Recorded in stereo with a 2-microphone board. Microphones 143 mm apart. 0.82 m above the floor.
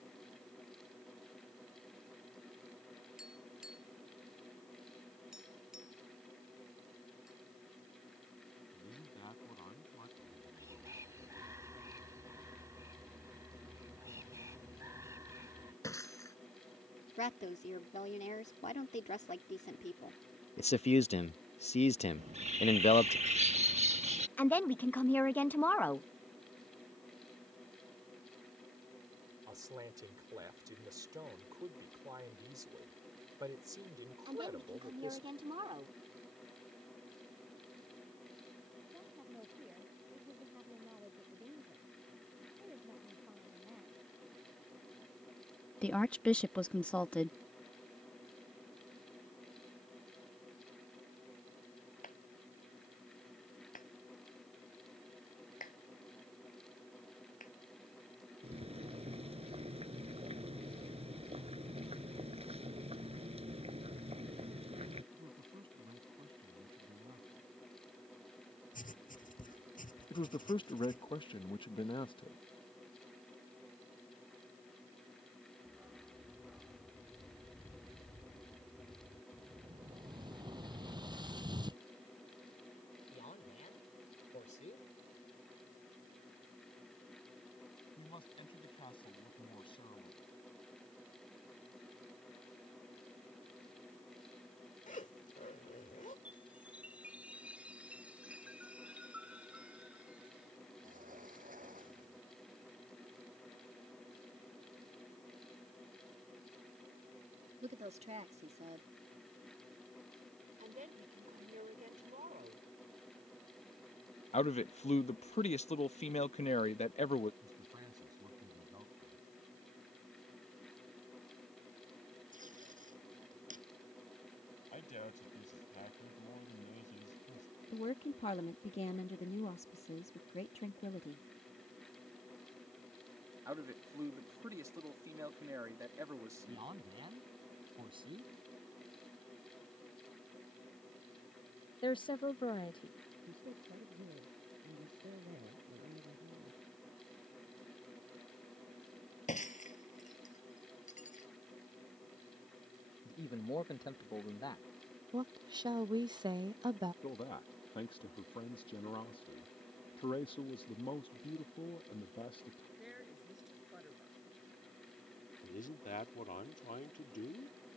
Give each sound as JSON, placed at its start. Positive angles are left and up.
{"t": 3.2, "sound": "tapping", "side_deg": -5}
{"t": 8.7, "sound": "a man speaking", "side_deg": 35}
{"t": 10.2, "sound": "whispering", "side_deg": -20}
{"t": 15.8, "sound": "breaking glass", "side_deg": 25}
{"t": 17.2, "sound": "a woman speaking", "side_deg": 60}
{"t": 20.6, "sound": "a man speaking", "side_deg": 55}
{"t": 22.2, "sound": "a bird", "side_deg": -55}
{"t": 24.4, "sound": "a woman speaking", "side_deg": 15}
{"t": 29.5, "sound": "a man speaking", "side_deg": -30}
{"t": 34.2, "sound": "a woman speaking", "side_deg": -40}
{"t": 38.9, "sound": "a woman speaking", "side_deg": -5}
{"t": 45.8, "sound": "a woman speaking", "side_deg": 10}
{"t": 52.0, "sound": "a clap", "side_deg": 80}
{"t": 58.4, "sound": "boiling", "side_deg": -50}
{"t": 65.1, "sound": "a man speaking", "side_deg": -40}
{"t": 68.7, "sound": "writing", "side_deg": 80}
{"t": 70.1, "sound": "a man speaking", "side_deg": 40}
{"t": 75.7, "sound": "a dog barking", "side_deg": -15}
{"t": 79.3, "sound": "an explosion", "side_deg": -35}
{"t": 83.1, "sound": "a man speaking", "side_deg": 65}
{"t": 88.0, "sound": "a man speaking", "side_deg": 40}
{"t": 94.9, "sound": "a zipper", "side_deg": 70}
{"t": 96.2, "sound": "a chime", "side_deg": -10}
{"t": 100.8, "sound": "a sliding door", "side_deg": -90}
{"t": 107.6, "sound": "a woman speaking", "side_deg": -55}
{"t": 110.6, "sound": "a woman speaking", "side_deg": -70}
{"t": 114.3, "sound": "a man speaking", "side_deg": 55}
{"t": 117.4, "sound": "a man speaking", "side_deg": -30}
{"t": 122.3, "sound": "tape being pulled", "side_deg": -75}
{"t": 124.7, "sound": "a man speaking", "side_deg": 65}
{"t": 127.7, "sound": "a woman speaking", "side_deg": 55}
{"t": 133.4, "sound": "a man speaking", "side_deg": -25}
{"t": 136.5, "sound": "a man speaking", "side_deg": -40}
{"t": 141.8, "sound": "a woman speaking", "side_deg": 35}
{"t": 143.3, "sound": "a woman speaking", "side_deg": -85}
{"t": 149.3, "sound": "breaking glass", "side_deg": 65}
{"t": 153.1, "sound": "a man speaking", "side_deg": 30}
{"t": 155.1, "sound": "a woman speaking", "side_deg": -35}
{"t": 157.0, "sound": "a man speaking", "side_deg": 40}
{"t": 162.8, "sound": "a woman speaking", "side_deg": -5}
{"t": 165.4, "sound": "a man speaking", "side_deg": 75}